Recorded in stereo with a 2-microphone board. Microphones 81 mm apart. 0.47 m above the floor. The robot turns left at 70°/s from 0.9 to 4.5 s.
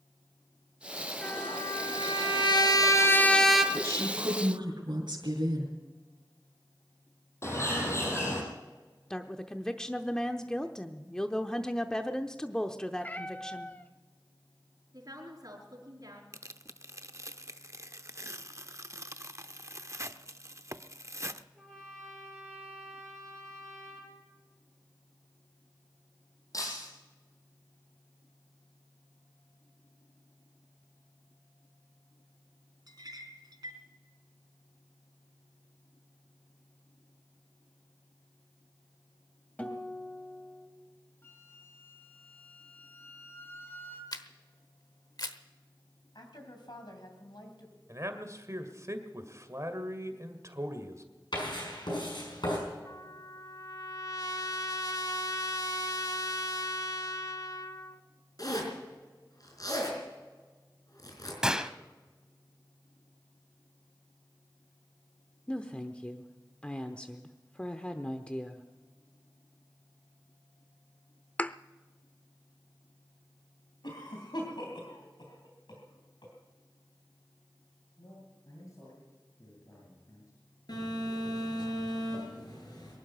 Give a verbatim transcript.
But she could not once give in. Start with a conviction of the man's guilt, and you'll go hunting up evidence to bolster that conviction. They found themselves looking down. After her father had from life to... An atmosphere thick with flattery and toadyism. No, thank you, I answered, for I had an idea.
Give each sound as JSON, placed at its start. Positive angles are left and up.
{"t": 1.2, "sound": "a trumpet", "azimuth_deg": 160, "distance_m": 1.7}
{"t": 3.7, "sound": "a woman speaking", "azimuth_deg": -30, "distance_m": 4.0}
{"t": 7.4, "sound": "a bird", "side_deg": 35, "distance_m": 4.5}
{"t": 9.1, "sound": "a woman speaking", "side_deg": 10, "distance_m": 0.8}
{"t": 13.0, "sound": "a cat meowing", "side_deg": 25, "distance_m": 1.0}
{"t": 14.9, "sound": "a woman speaking", "side_deg": -55, "distance_m": 4.5}
{"t": 16.3, "sound": "tearing paper", "side_deg": -40, "distance_m": 0.6}
{"t": 21.5, "sound": "a trumpet", "side_deg": 5, "distance_m": 7.5}
{"t": 26.5, "sound": "breaking glass", "side_deg": 45, "distance_m": 4.5}
{"t": 32.9, "sound": "a clink", "side_deg": -60, "distance_m": 4.0}
{"t": 39.6, "sound": "a guitar", "side_deg": 20, "distance_m": 2.5}
{"t": 41.2, "sound": "a flute", "side_deg": 25, "distance_m": 4.5}
{"t": 44.1, "sound": "a camera shutter", "side_deg": 60, "distance_m": 1.0}
{"t": 46.1, "sound": "a woman speaking", "side_deg": 70, "distance_m": 3.5}
{"t": 47.9, "sound": "a man speaking", "side_deg": -40, "distance_m": 1.9}
{"t": 51.3, "sound": "writing", "side_deg": 75, "distance_m": 6.0}
{"t": 52.9, "sound": "a trumpet", "side_deg": 50, "distance_m": 0.9}
{"t": 58.4, "sound": "a zipper", "side_deg": 50, "distance_m": 4.5}
{"t": 61.4, "sound": "a gunshot", "side_deg": -10, "distance_m": 0.9}
{"t": 65.5, "sound": "a woman speaking", "side_deg": 15, "distance_m": 0.9}
{"t": 71.4, "sound": "a thud", "side_deg": 20, "distance_m": 0.5}
{"t": 73.8, "sound": "a cough", "side_deg": 70, "distance_m": 3.0}
{"t": 78.0, "sound": "a man speaking", "side_deg": 45, "distance_m": 7.0}
{"t": 80.7, "sound": "a phone buzzing", "side_deg": 60, "distance_m": 6.5}